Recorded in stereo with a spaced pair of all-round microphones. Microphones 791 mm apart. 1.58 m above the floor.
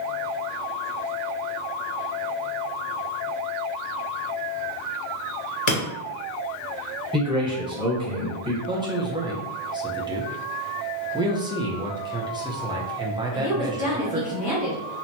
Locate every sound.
5.7 s breaking glass: 40° left (ahead or behind), 1.6 m
7.1 s a man speaking: 5° right (ahead or behind), 0.9 m
8.7 s a man speaking: 5° right (ahead or behind), 0.6 m
13.3 s a woman speaking: 40° right (ahead or behind), 1.7 m